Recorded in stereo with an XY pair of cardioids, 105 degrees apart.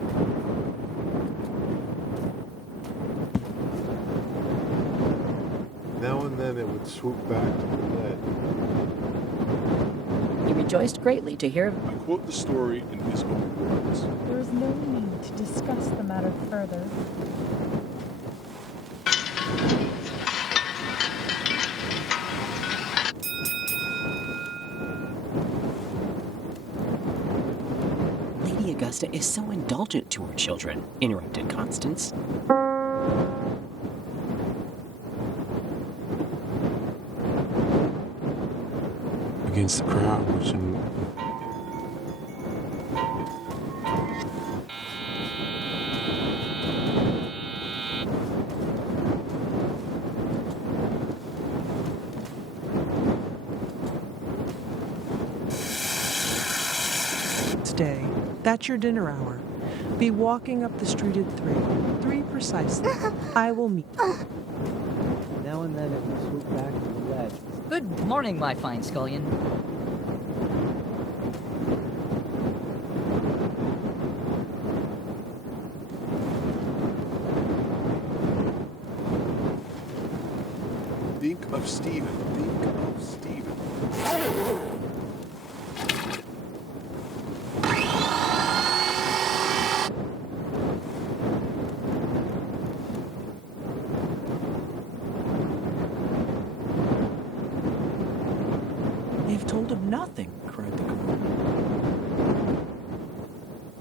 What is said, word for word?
Now and then it would swoop back to the lead. He rejoiced greatly to hear. I quote the story in his own words. There is no need to discuss the matter further. Lady Augusta is so indulgent to her children, interrupted Constance. Against the crowd, which in... Stay. That's your dinner hour. Be walking up the street at three. Three precisely. I will meet you. Now and then it will swoop back to the ledge. Good morning, my fine scullion. Think of Stephen. Think of Stephen. They've told him nothing, cried the girl.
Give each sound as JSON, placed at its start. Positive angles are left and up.
{"t": 3.3, "sound": "an explosion", "azimuth_deg": 40}
{"t": 6.0, "sound": "a man speaking", "azimuth_deg": -15}
{"t": 10.5, "sound": "a man speaking", "azimuth_deg": -45}
{"t": 11.9, "sound": "a man speaking", "azimuth_deg": -20}
{"t": 14.3, "sound": "a woman speaking", "azimuth_deg": 55}
{"t": 19.1, "sound": "a chime", "azimuth_deg": 60}
{"t": 23.2, "sound": "a bell", "azimuth_deg": -35}
{"t": 28.4, "sound": "a woman speaking", "azimuth_deg": -35}
{"t": 32.5, "sound": "a piano", "azimuth_deg": -45}
{"t": 39.5, "sound": "a man speaking", "azimuth_deg": -15}
{"t": 41.2, "sound": "a chime", "azimuth_deg": -70}
{"t": 44.7, "sound": "a buzzer", "azimuth_deg": -25}
{"t": 55.5, "sound": "frying", "azimuth_deg": 20}
{"t": 57.6, "sound": "a woman speaking", "azimuth_deg": -60}
{"t": 62.8, "sound": "a gasp", "azimuth_deg": -25}
{"t": 65.4, "sound": "a man speaking", "azimuth_deg": -35}
{"t": 67.7, "sound": "a man speaking", "azimuth_deg": 15}
{"t": 81.2, "sound": "a man speaking", "azimuth_deg": 20}
{"t": 83.9, "sound": "a zipper", "azimuth_deg": 5}
{"t": 85.8, "sound": "a splash", "azimuth_deg": 55}
{"t": 87.6, "sound": "a blender", "azimuth_deg": -60}
{"t": 99.3, "sound": "a man speaking", "azimuth_deg": -60}